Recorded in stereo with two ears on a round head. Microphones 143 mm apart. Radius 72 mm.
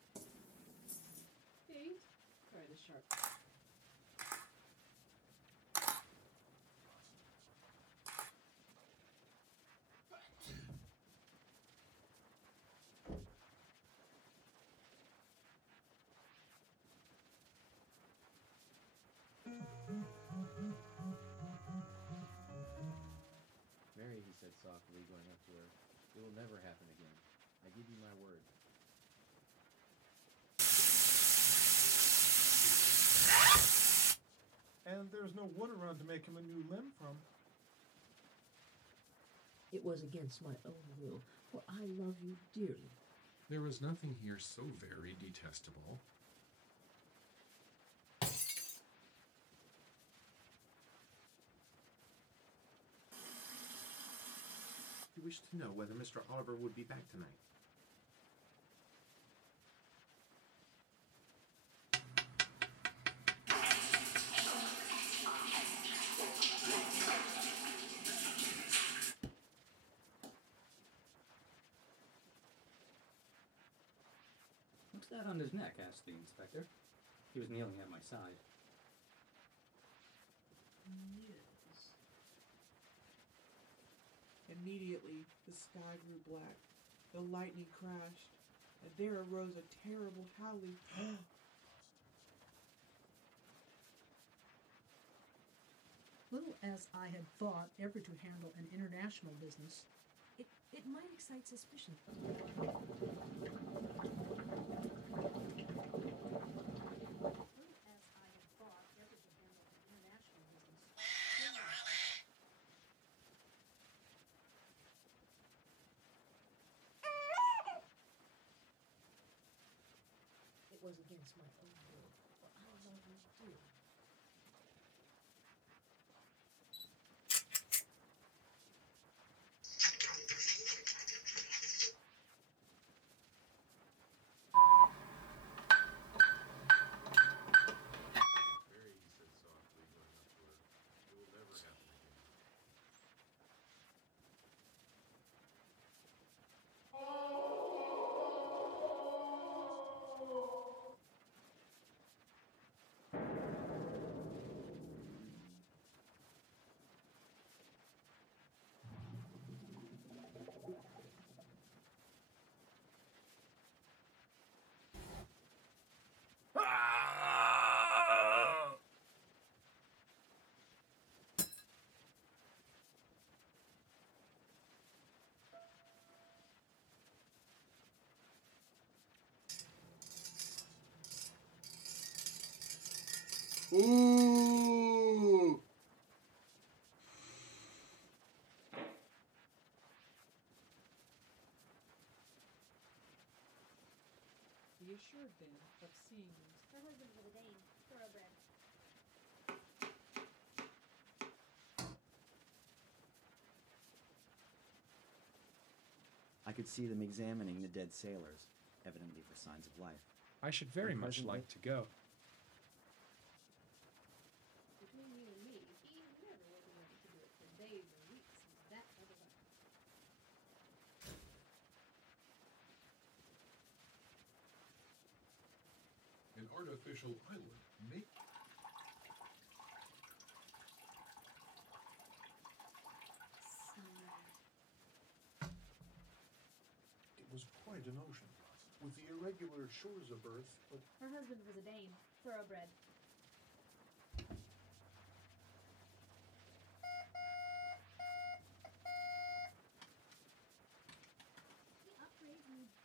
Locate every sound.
0.1 s keys jangling: centre (ahead or behind), 1.4 m; by 1.3 s 50° left (ahead or behind), 1.1 m
1.7 s a woman speaking: 60° left (ahead or behind), 1.5 m
3.1 s a camera shutter: 15° right (ahead or behind), 0.6 m
10.1 s a sneeze: 30° right (ahead or behind), 1.6 m
13.1 s knocking: 15° left (ahead or behind), 2.5 m
19.4 s a piano: 10° right (ahead or behind), 2 m
23.9 s a man speaking: 35° right (ahead or behind), 0.6 m
30.6 s frying: 15° right (ahead or behind), 0.5 m
33.1 s a zipper: 55° right (ahead or behind), 0.7 m
34.9 s a man speaking: 15° right (ahead or behind), 1.4 m
39.7 s a man speaking: centre (ahead or behind), 1.3 m
43.5 s a man speaking: 75° left (ahead or behind), 1.0 m
48.2 s breaking glass: 35° left (ahead or behind), 2 m
53.1 s a running tap: 10° right (ahead or behind), 0.8 m
55.2 s a man speaking: 85° left, 1.5 m
61.9 s ticking: 65° right (ahead or behind), 0.6 m
63.5 s dripping: 50° right (ahead or behind), 1.9 m
69.2 s an explosion: 40° right (ahead or behind), 2.5 m
74.9 s a man speaking: 30° left (ahead or behind), 1.4 m
80.8 s a woman speaking: 70° left (ahead or behind), 2.5 m
84.5 s a woman speaking: 35° left (ahead or behind), 1.8 m
90.8 s a gasp: 55° left (ahead or behind), 2 m
96.3 s a woman speaking: 65° right (ahead or behind), 1.3 m
100.4 s a woman speaking: 65° right (ahead or behind), 1.1 m
102.1 s boiling: 30° left (ahead or behind), 2.5 m
107.5 s a woman speaking: 25° left (ahead or behind), 3.5 m
111.0 s a shout: 40° right (ahead or behind), 1.3 m
117.0 s a baby crying: 5° left (ahead or behind), 0.7 m
120.7 s a man speaking: 35° right (ahead or behind), 2 m
126.7 s a camera shutter: 35° left (ahead or behind), 0.7 m
129.6 s scissors: 55° left (ahead or behind), 2.5 m
134.5 s an alarm: 30° right (ahead or behind), 1.1 m
138.7 s a man speaking: 25° left (ahead or behind), 3.5 m
141.5 s whispering: 10° right (ahead or behind), 2 m
146.9 s a scream: 30° left (ahead or behind), 1.5 m
153.1 s an explosion: 50° left (ahead or behind), 1.1 m
158.8 s a splash: centre (ahead or behind), 1.0 m
164.9 s a sliding door: 60° left (ahead or behind), 2.5 m
166.6 s a scream: 10° right (ahead or behind), 0.7 m
171.4 s breaking glass: 30° left (ahead or behind), 1.8 m
175.5 s a piano: 50° right (ahead or behind), 1.3 m
179.5 s a clink: 55° right (ahead or behind), 0.9 m
183.7 s a shout: 60° right (ahead or behind), 0.6 m
187.0 s snoring: 75° left (ahead or behind), 2.5 m
188.7 s a pop: 15° right (ahead or behind), 1.3 m
194.8 s a woman speaking: 40° left (ahead or behind), 1.7 m
196.7 s a woman speaking: 25° left (ahead or behind), 2.5 m
199.5 s chopping: 40° right (ahead or behind), 0.7 m
201.8 s a sliding door: 25° right (ahead or behind), 1.3 m
206.5 s a man speaking: 15° right (ahead or behind), 0.5 m
210.4 s a man speaking: 45° right (ahead or behind), 0.7 m
214.8 s a woman speaking: 35° left (ahead or behind), 2.5 m
221.0 s a camera shutter: 30° left (ahead or behind), 3.5 m
226.3 s a man speaking: 65° left (ahead or behind), 2.5 m
228.1 s dripping: 30° left (ahead or behind), 3 m
233.4 s whispering: 60° left (ahead or behind), 2.0 m
235.4 s knocking: 30° right (ahead or behind), 0.8 m
237.2 s a man speaking: 15° left (ahead or behind), 2.5 m
241.0 s a woman speaking: 5° left (ahead or behind), 2.5 m
244.1 s an alarm: 25° left (ahead or behind), 3.5 m
249.8 s tapping: 35° left (ahead or behind), 2.5 m
251.8 s a woman speaking: 40° right (ahead or behind), 2.5 m